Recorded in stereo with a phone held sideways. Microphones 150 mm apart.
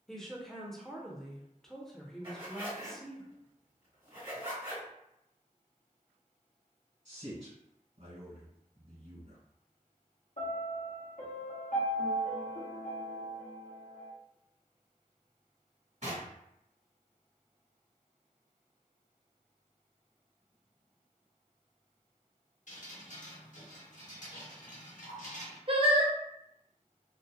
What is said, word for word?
He shook hands heartily, told her he was glad to see her. Sit, I ordered the eunuch.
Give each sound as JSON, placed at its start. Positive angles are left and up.
{"t": 0.1, "sound": "a woman speaking", "side_deg": 5, "distance_m": 0.6}
{"t": 2.2, "sound": "a zipper", "side_deg": -40, "distance_m": 1.7}
{"t": 7.0, "sound": "a man speaking", "side_deg": -45, "distance_m": 1.3}
{"t": 10.4, "sound": "a piano", "side_deg": 55, "distance_m": 0.8}
{"t": 16.0, "sound": "knocking", "side_deg": -55, "distance_m": 1.4}
{"t": 22.7, "sound": "dripping", "side_deg": 65, "distance_m": 0.9}
{"t": 25.7, "sound": "singing", "side_deg": -40, "distance_m": 0.5}